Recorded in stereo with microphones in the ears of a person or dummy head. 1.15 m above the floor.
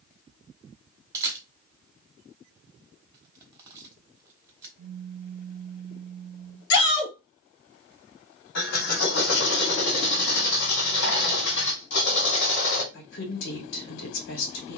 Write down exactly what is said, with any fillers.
I couldn't eat, and it's best to be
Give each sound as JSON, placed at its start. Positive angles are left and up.
{"t": 1.1, "sound": "a camera shutter", "side_deg": -25, "distance_m": 1.0}
{"t": 4.8, "sound": "a pop", "side_deg": -40, "distance_m": 0.6}
{"t": 6.7, "sound": "a shout", "side_deg": 65, "distance_m": 2.0}
{"t": 8.6, "sound": "a drill", "side_deg": 70, "distance_m": 1.9}
{"t": 12.9, "sound": "a woman speaking", "side_deg": 70, "distance_m": 1.6}